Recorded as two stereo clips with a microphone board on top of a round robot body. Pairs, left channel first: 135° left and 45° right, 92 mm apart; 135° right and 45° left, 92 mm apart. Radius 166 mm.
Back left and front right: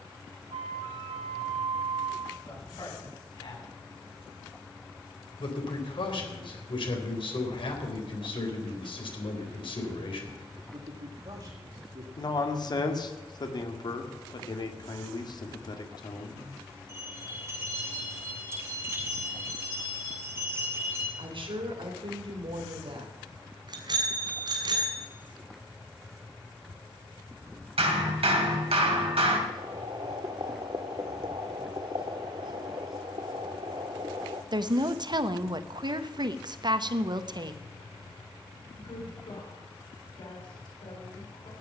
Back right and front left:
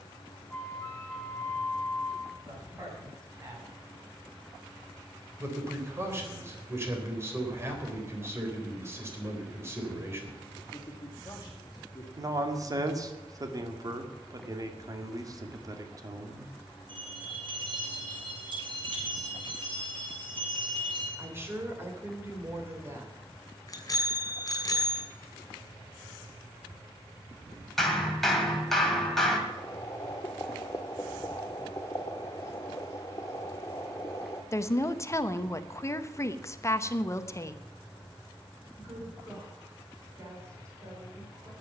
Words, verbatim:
But the precautions which have been so happily concerted in the system under consideration. Nonsense, said the Emperor, but in a kindly, sympathetic tone. I'm sure I can do more than that. There's no telling what queer freaks fashion will take.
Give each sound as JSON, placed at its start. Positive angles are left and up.
{"t": 0.5, "sound": "a flute", "azimuth_deg": -65, "distance_m": 1.2}
{"t": 2.4, "sound": "a man speaking", "azimuth_deg": 100, "distance_m": 7.5}
{"t": 5.4, "sound": "a man speaking", "azimuth_deg": 110, "distance_m": 4.0}
{"t": 10.7, "sound": "a man speaking", "azimuth_deg": -80, "distance_m": 2.5}
{"t": 12.2, "sound": "a man speaking", "azimuth_deg": 95, "distance_m": 2.0}
{"t": 16.9, "sound": "a bell", "azimuth_deg": 15, "distance_m": 7.5}
{"t": 21.2, "sound": "a woman speaking", "azimuth_deg": -20, "distance_m": 3.0}
{"t": 23.7, "sound": "a bicycle bell", "azimuth_deg": -80, "distance_m": 3.0}
{"t": 27.8, "sound": "hammering", "azimuth_deg": -50, "distance_m": 2.5}
{"t": 29.5, "sound": "boiling", "azimuth_deg": -80, "distance_m": 0.5}
{"t": 34.5, "sound": "a woman speaking", "azimuth_deg": -80, "distance_m": 1.1}
{"t": 38.8, "sound": "a woman speaking", "azimuth_deg": 100, "distance_m": 4.5}